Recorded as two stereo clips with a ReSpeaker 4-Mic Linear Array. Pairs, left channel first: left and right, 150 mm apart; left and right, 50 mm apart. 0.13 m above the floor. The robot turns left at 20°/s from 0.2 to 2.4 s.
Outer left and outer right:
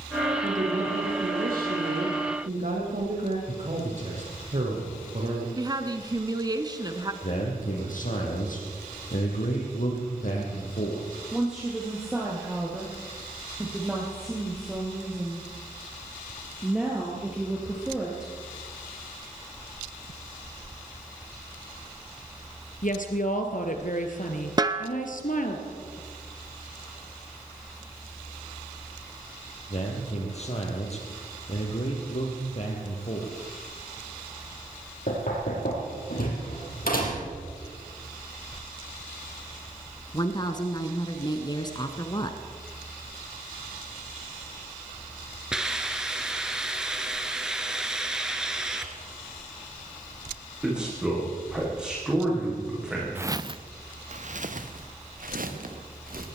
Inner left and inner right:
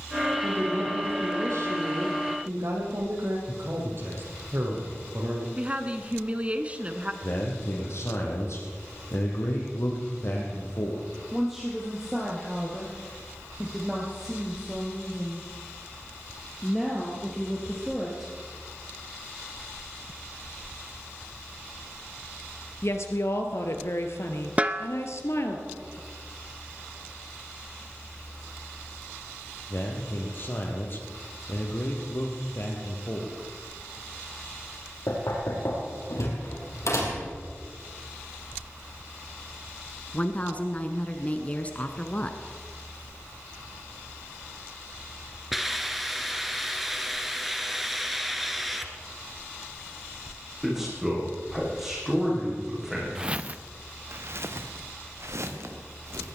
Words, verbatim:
We have the humiliation of having. Then came a silence and a great looking back and forth. Once she was inside, however, it did not seem so amusing. Now, if you would prefer it. Yes, we all thought it very funny, and I smiled. Then came a silence and a great looking back and forth. one thousand nine hundred eight years after what? It's the story of the family.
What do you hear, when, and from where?
0.4 s a woman speaking: 60° right, 5 m; by 3.4 s 100° right, 5 m
3.5 s a man speaking: 50° right (ahead or behind), 5.5 m
5.6 s a woman speaking: 25° right (ahead or behind), 1.1 m
7.2 s a man speaking: 60° left (ahead or behind), 4.5 m
11.3 s a woman speaking: 5° right (ahead or behind), 3.5 m
16.6 s a woman speaking: 5° right (ahead or behind), 2.5 m
22.8 s a woman speaking: 60° left (ahead or behind), 2 m
24.6 s a snare drum: 25° right (ahead or behind), 0.8 m
29.7 s a man speaking: 45° left (ahead or behind), 3.5 m
35.1 s knocking: 70° left (ahead or behind), 4.5 m
40.1 s a woman speaking: 30° left (ahead or behind), 1.2 m
45.5 s a hiss: 5° right (ahead or behind), 1.4 m
50.6 s a man speaking: 5° right (ahead or behind), 8.5 m
53.1 s footsteps: 15° right (ahead or behind), 0.7 m; by 56.2 s 70° right (ahead or behind), 3 m